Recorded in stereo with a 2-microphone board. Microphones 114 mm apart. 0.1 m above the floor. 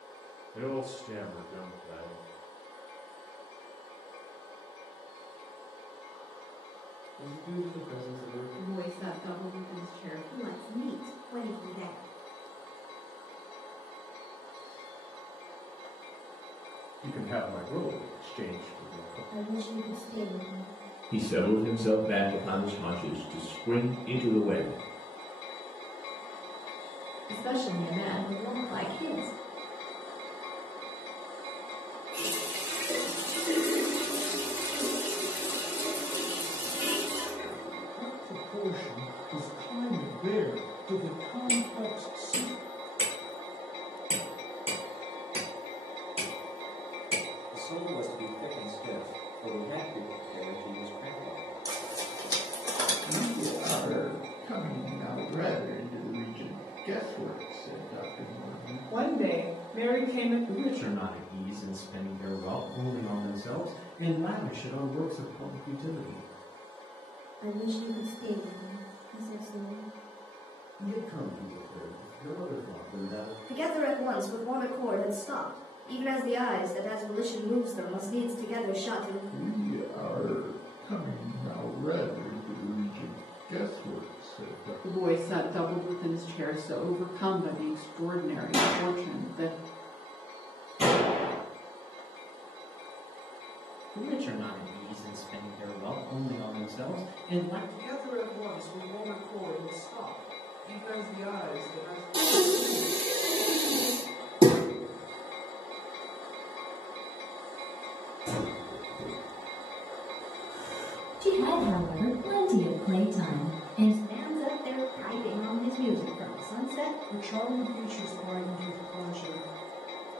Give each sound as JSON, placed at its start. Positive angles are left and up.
{"t": 0.5, "sound": "a man speaking", "side_deg": 0, "distance_m": 1.5}
{"t": 7.2, "sound": "a man speaking", "side_deg": 0, "distance_m": 1.2}
{"t": 8.6, "sound": "a woman speaking", "side_deg": -20, "distance_m": 1.7}
{"t": 10.3, "sound": "a woman speaking", "side_deg": 10, "distance_m": 1.2}
{"t": 17.0, "sound": "a man speaking", "side_deg": -5, "distance_m": 1.3}
{"t": 19.3, "sound": "a woman speaking", "side_deg": -40, "distance_m": 2.0}
{"t": 21.1, "sound": "a man speaking", "side_deg": 10, "distance_m": 1.8}
{"t": 27.3, "sound": "a woman speaking", "side_deg": 20, "distance_m": 1.1}
{"t": 32.1, "sound": "a running tap", "side_deg": -15, "distance_m": 1.3}
{"t": 38.0, "sound": "a man speaking", "side_deg": -5, "distance_m": 1.2}
{"t": 41.5, "sound": "hammering", "side_deg": -55, "distance_m": 2.0}
{"t": 47.5, "sound": "a man speaking", "side_deg": -40, "distance_m": 1.4}
{"t": 51.6, "sound": "frying", "side_deg": -35, "distance_m": 1.3}
{"t": 53.1, "sound": "a man speaking", "side_deg": -5, "distance_m": 1.5}
{"t": 58.9, "sound": "a woman speaking", "side_deg": -25, "distance_m": 1.6}
{"t": 60.5, "sound": "a man speaking", "side_deg": 15, "distance_m": 1.7}
{"t": 67.4, "sound": "a woman speaking", "side_deg": -45, "distance_m": 1.9}
{"t": 70.8, "sound": "a man speaking", "side_deg": -15, "distance_m": 1.7}
{"t": 73.5, "sound": "a woman speaking", "side_deg": -5, "distance_m": 1.4}
{"t": 79.3, "sound": "a man speaking", "side_deg": 40, "distance_m": 1.5}
{"t": 84.8, "sound": "a woman speaking", "side_deg": -25, "distance_m": 1.3}
{"t": 88.5, "sound": "a gunshot", "side_deg": -60, "distance_m": 1.1}
{"t": 94.0, "sound": "a man speaking", "side_deg": -20, "distance_m": 2.0}
{"t": 97.7, "sound": "a woman speaking", "side_deg": 20, "distance_m": 1.5}
{"t": 102.1, "sound": "breathing", "side_deg": -50, "distance_m": 0.8}
{"t": 108.3, "sound": "breathing", "side_deg": 30, "distance_m": 1.3}
{"t": 111.2, "sound": "a woman speaking", "side_deg": 0, "distance_m": 1.9}
{"t": 114.1, "sound": "a woman speaking", "side_deg": -20, "distance_m": 1.8}
{"t": 117.1, "sound": "a woman speaking", "side_deg": 5, "distance_m": 1.5}